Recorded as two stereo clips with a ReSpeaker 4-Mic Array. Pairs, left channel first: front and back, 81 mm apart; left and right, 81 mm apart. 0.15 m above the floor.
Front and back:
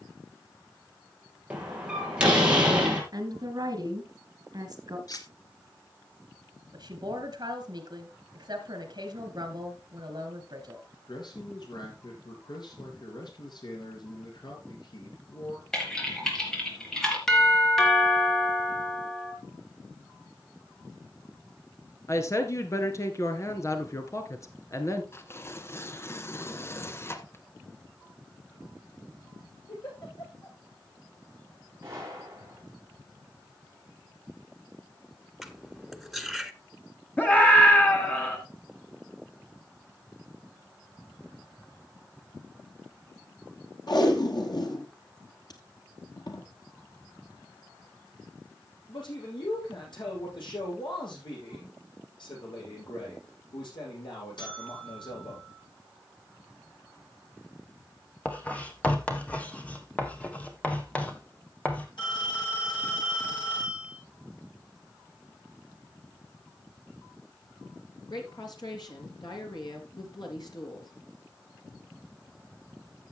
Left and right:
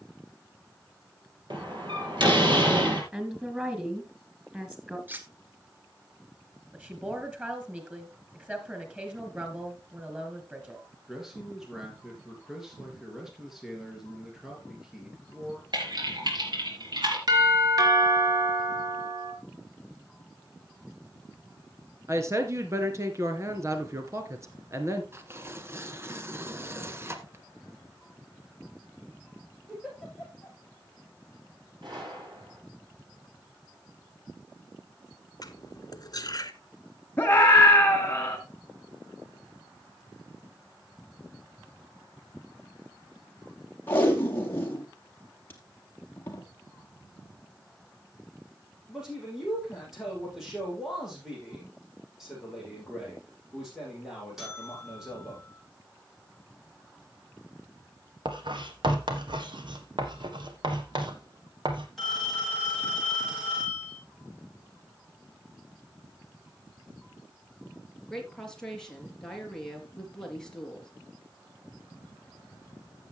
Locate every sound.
1.5 s a door slam: 100° right, 4 m
3.1 s a woman speaking: 160° right, 3 m
5.1 s cutlery clinking: 25° right, 1.3 m
6.7 s a woman speaking: 155° right, 3 m
11.1 s a man speaking: 5° right, 3.5 m
15.7 s typing on a keyboard: 80° right, 3.5 m
17.3 s a doorbell: 80° right, 3 m
22.1 s a woman speaking: 45° right, 2.0 m
25.1 s tearing paper: 45° right, 1.1 m
29.7 s a giggle: 5° left, 9 m
31.8 s a gunshot: 120° right, 6 m
35.4 s cutlery clinking: 90° left, 1.1 m
37.2 s a scream: 45° left, 1.5 m
43.9 s tape being pulled: 30° left, 2 m
48.9 s a man speaking: 5° right, 8.5 m
54.4 s a buzzer: 5° right, 8 m
58.2 s writing: 70° right, 1.5 m
62.0 s a phone ringing: 5° left, 9 m
68.1 s a woman speaking: 10° left, 3.5 m